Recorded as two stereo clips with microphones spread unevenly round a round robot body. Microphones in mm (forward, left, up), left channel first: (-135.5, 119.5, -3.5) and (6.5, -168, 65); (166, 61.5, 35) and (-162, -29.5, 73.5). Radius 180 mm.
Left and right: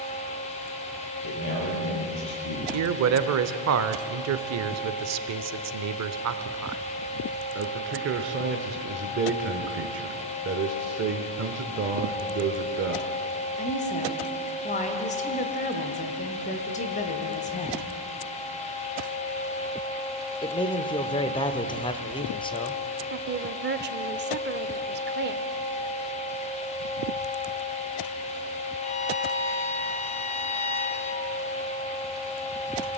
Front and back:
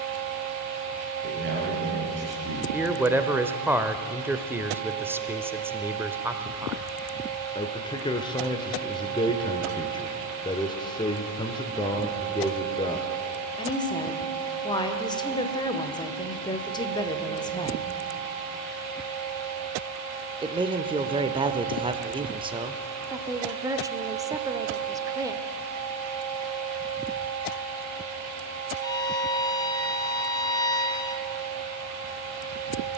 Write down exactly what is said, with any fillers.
Now and again it just Here, beeps. whatever is hard interferes with the space its neighbors occupy. A particular scientist is a daytime creature. That is to say, he comes at dawn and goes at dusk. That makes sense. Why, his tender fair ones, I think, don't fatigue better than his head. It made him feel very badly to have her leave him so. That they were virtually separated was clear.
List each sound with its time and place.
1.2 s a man speaking: 135° left, 6.5 m
2.7 s a man speaking: 75° right, 1.0 m
7.5 s a man speaking: 30° right, 1.2 m
13.6 s a woman speaking: 80° left, 1.6 m
20.4 s a man speaking: 125° left, 0.9 m
23.1 s a woman speaking: 85° right, 1.0 m
28.8 s a violin: 80° left, 1.0 m